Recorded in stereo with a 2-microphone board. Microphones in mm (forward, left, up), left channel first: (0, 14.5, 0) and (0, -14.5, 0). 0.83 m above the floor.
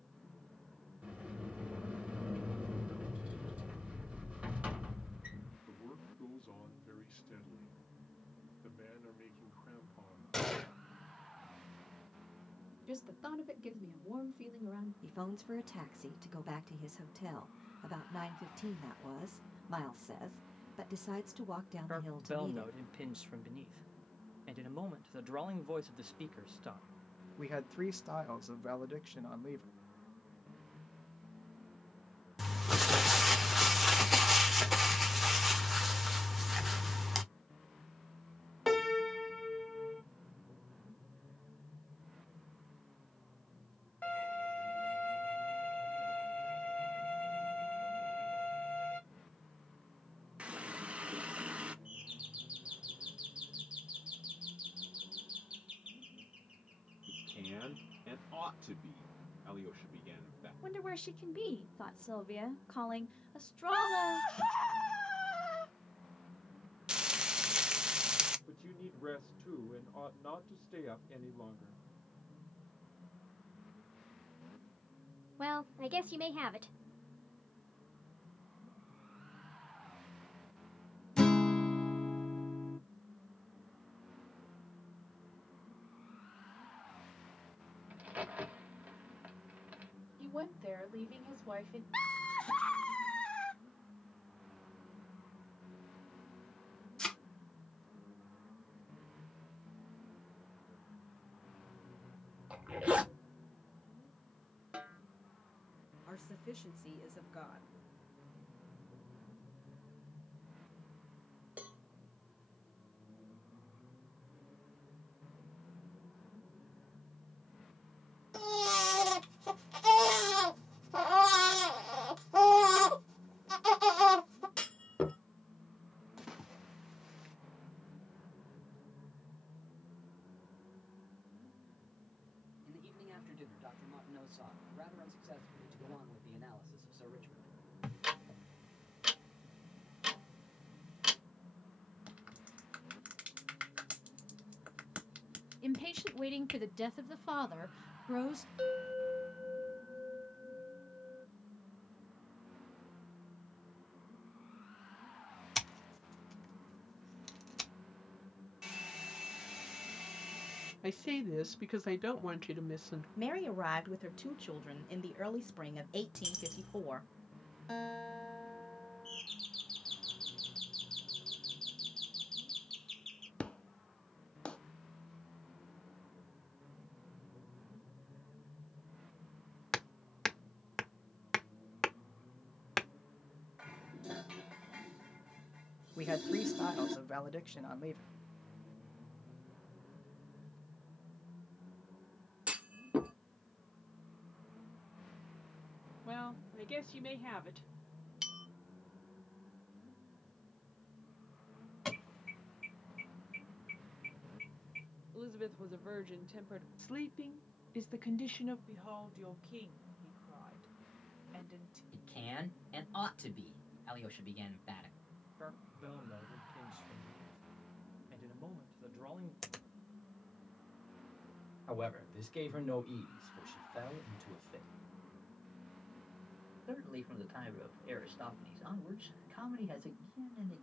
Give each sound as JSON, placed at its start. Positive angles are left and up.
{"t": 1.0, "sound": "a sliding door", "side_deg": -50, "distance_m": 2.5}
{"t": 5.7, "sound": "a man speaking", "side_deg": 40, "distance_m": 1.4}
{"t": 10.3, "sound": "a gunshot", "side_deg": 15, "distance_m": 0.9}
{"t": 12.9, "sound": "a woman speaking", "side_deg": -25, "distance_m": 1.5}
{"t": 15.0, "sound": "a woman speaking", "side_deg": -10, "distance_m": 0.8}
{"t": 21.9, "sound": "a man speaking", "side_deg": -30, "distance_m": 0.7}
{"t": 27.4, "sound": "a man speaking", "side_deg": -10, "distance_m": 0.7}
{"t": 32.4, "sound": "crumpling", "side_deg": -5, "distance_m": 0.9}
{"t": 38.7, "sound": "a piano", "side_deg": 0, "distance_m": 0.6}
{"t": 44.0, "sound": "a violin", "side_deg": 75, "distance_m": 1.4}
{"t": 50.4, "sound": "a running tap", "side_deg": -45, "distance_m": 0.6}
{"t": 51.9, "sound": "a doorbell", "side_deg": -40, "distance_m": 1.9}
{"t": 57.1, "sound": "a man speaking", "side_deg": -55, "distance_m": 1.0}
{"t": 60.6, "sound": "a woman speaking", "side_deg": 35, "distance_m": 0.9}
{"t": 63.7, "sound": "laughter", "side_deg": 30, "distance_m": 0.5}
{"t": 66.9, "sound": "frying", "side_deg": -30, "distance_m": 0.6}
{"t": 68.5, "sound": "a woman speaking", "side_deg": 30, "distance_m": 0.7}
{"t": 75.4, "sound": "a woman speaking", "side_deg": -65, "distance_m": 0.7}
{"t": 81.2, "sound": "a guitar", "side_deg": 25, "distance_m": 0.6}
{"t": 87.9, "sound": "a crack", "side_deg": -75, "distance_m": 1.2}
{"t": 90.2, "sound": "a woman speaking", "side_deg": -40, "distance_m": 2.0}
{"t": 91.9, "sound": "laughter", "side_deg": 40, "distance_m": 0.6}
{"t": 97.0, "sound": "a thud", "side_deg": 25, "distance_m": 1.5}
{"t": 102.5, "sound": "a zipper", "side_deg": -50, "distance_m": 1.1}
{"t": 104.7, "sound": "a snare drum", "side_deg": -45, "distance_m": 0.9}
{"t": 106.1, "sound": "a woman speaking", "side_deg": 20, "distance_m": 0.8}
{"t": 111.6, "sound": "a cowbell", "side_deg": -65, "distance_m": 1.0}
{"t": 118.3, "sound": "a baby crying", "side_deg": 5, "distance_m": 2.0}
{"t": 124.6, "sound": "a clunk", "side_deg": 35, "distance_m": 0.9}
{"t": 126.2, "sound": "a splash", "side_deg": -15, "distance_m": 1.0}
{"t": 132.7, "sound": "a man speaking", "side_deg": -50, "distance_m": 2.0}
{"t": 137.8, "sound": "ticking", "side_deg": -20, "distance_m": 1.5}
{"t": 142.1, "sound": "a crack", "side_deg": -55, "distance_m": 1.5}
{"t": 145.6, "sound": "a woman speaking", "side_deg": -10, "distance_m": 0.8}
{"t": 148.6, "sound": "a bell", "side_deg": -40, "distance_m": 1.4}
{"t": 155.6, "sound": "scissors", "side_deg": 5, "distance_m": 0.9}
{"t": 158.6, "sound": "a hair dryer", "side_deg": -20, "distance_m": 1.6}
{"t": 160.8, "sound": "a woman speaking", "side_deg": -15, "distance_m": 0.7}
{"t": 163.2, "sound": "a woman speaking", "side_deg": 25, "distance_m": 0.8}
{"t": 166.2, "sound": "a dropped coin", "side_deg": -20, "distance_m": 1.1}
{"t": 167.7, "sound": "a guitar", "side_deg": 10, "distance_m": 1.9}
{"t": 169.1, "sound": "a doorbell", "side_deg": 20, "distance_m": 0.9}
{"t": 173.4, "sound": "an explosion", "side_deg": 35, "distance_m": 0.6}
{"t": 179.7, "sound": "hammering", "side_deg": 10, "distance_m": 0.6}
{"t": 183.6, "sound": "dishes clattering", "side_deg": -30, "distance_m": 1.6}
{"t": 186.0, "sound": "a man speaking", "side_deg": 20, "distance_m": 0.8}
{"t": 192.5, "sound": "a clunk", "side_deg": -45, "distance_m": 1.0}
{"t": 196.1, "sound": "a woman speaking", "side_deg": 40, "distance_m": 1.3}
{"t": 198.2, "sound": "a bell", "side_deg": -20, "distance_m": 0.7}
{"t": 201.8, "sound": "an alarm", "side_deg": 10, "distance_m": 2.5}
{"t": 205.1, "sound": "a woman speaking", "side_deg": -40, "distance_m": 0.6}
{"t": 206.8, "sound": "a woman speaking", "side_deg": 50, "distance_m": 0.8}
{"t": 208.7, "sound": "a woman speaking", "side_deg": -30, "distance_m": 1.3}
{"t": 211.9, "sound": "a man speaking", "side_deg": 60, "distance_m": 1.7}
{"t": 215.4, "sound": "a man speaking", "side_deg": -25, "distance_m": 1.1}
{"t": 219.4, "sound": "a finger snap", "side_deg": 5, "distance_m": 1.0}
{"t": 221.7, "sound": "a man speaking", "side_deg": 15, "distance_m": 2.0}
{"t": 226.7, "sound": "a man speaking", "side_deg": -45, "distance_m": 1.6}